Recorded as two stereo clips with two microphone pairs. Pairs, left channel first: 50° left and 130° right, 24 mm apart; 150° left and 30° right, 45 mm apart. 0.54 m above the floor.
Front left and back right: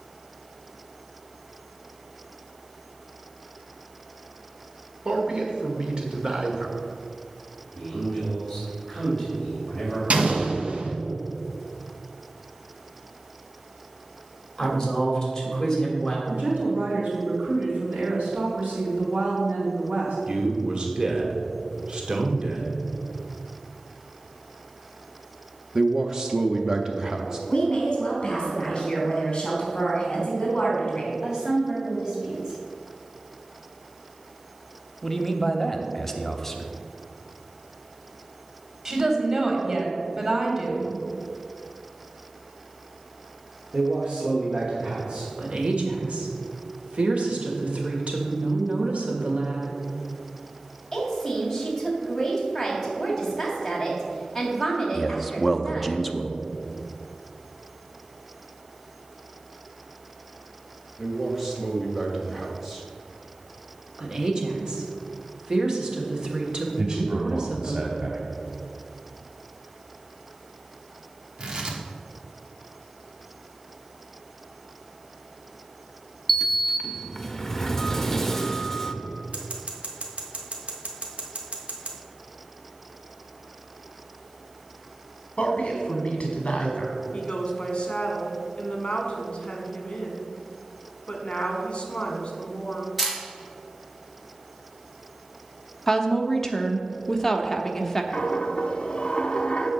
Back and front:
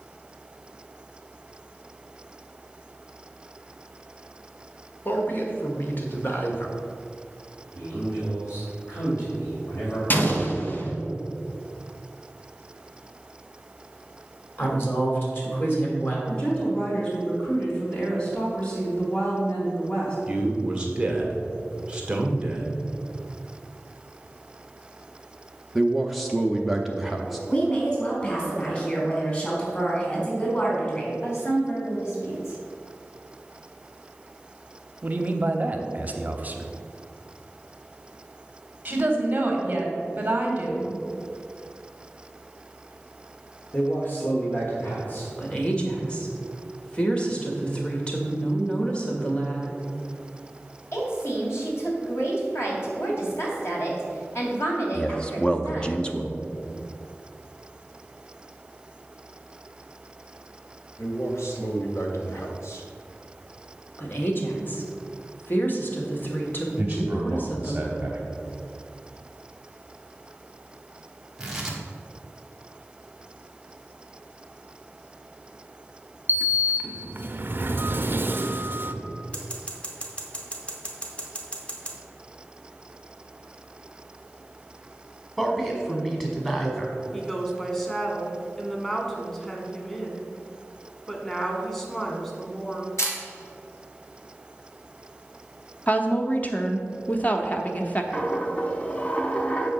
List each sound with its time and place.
5.0 s a man speaking: 170° right, 1.5 m
7.7 s a man speaking: 135° left, 3 m
10.1 s an explosion: 160° right, 1.4 m
14.6 s a woman speaking: 115° left, 2.5 m
16.3 s a woman speaking: 140° right, 3.5 m
20.3 s a man speaking: 95° right, 1.7 m
25.8 s a man speaking: 115° right, 0.7 m
27.5 s a woman speaking: 95° left, 3.5 m
31.2 s a woman speaking: 170° left, 3.5 m
35.0 s a man speaking: 20° right, 0.9 m
38.9 s a woman speaking: 80° right, 2 m
43.7 s a man speaking: 170° right, 1.2 m
45.4 s a woman speaking: 145° right, 1.7 m
50.9 s a woman speaking: 130° left, 2.5 m
54.9 s a man speaking: 150° left, 0.6 m
61.0 s a man speaking: 150° left, 1.9 m
64.0 s a woman speaking: straight behind, 1.5 m
66.8 s a man speaking: 90° right, 2.5 m
71.4 s tearing paper: 100° right, 1.5 m
76.3 s a sliding door: 25° right, 0.6 m
79.3 s scissors: 145° right, 1.6 m
85.4 s a man speaking: 80° left, 1.5 m
87.1 s a woman speaking: 75° left, 1.6 m
93.0 s a camera shutter: 140° left, 3 m
95.9 s a woman speaking: 115° left, 0.9 m
98.1 s a dropped coin: 90° left, 0.8 m